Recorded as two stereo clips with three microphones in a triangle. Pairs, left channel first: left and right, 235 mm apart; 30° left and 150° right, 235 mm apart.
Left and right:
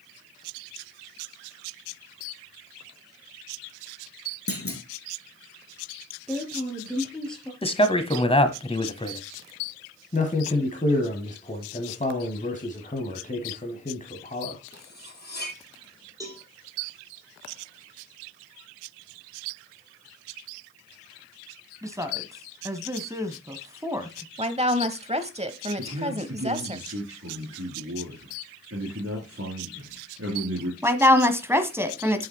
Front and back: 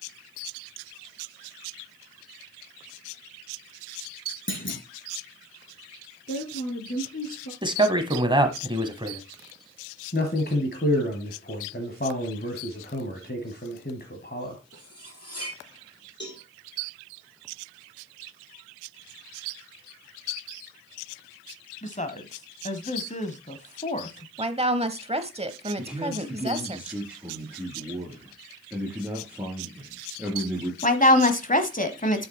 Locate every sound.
4.5 s a clunk: 65° left, 2.5 m
6.3 s a woman speaking: 5° left, 4.5 m
7.6 s a man speaking: 150° left, 1.5 m
10.1 s a man speaking: 50° left, 1.6 m
14.7 s cutlery clinking: 40° left, 5 m
16.2 s a cowbell: 15° right, 4 m
21.8 s a woman speaking: 15° right, 1.3 m
24.4 s a woman speaking: 120° right, 1.0 m
25.8 s a man speaking: 70° right, 4.5 m
30.8 s a woman speaking: 15° right, 1.3 m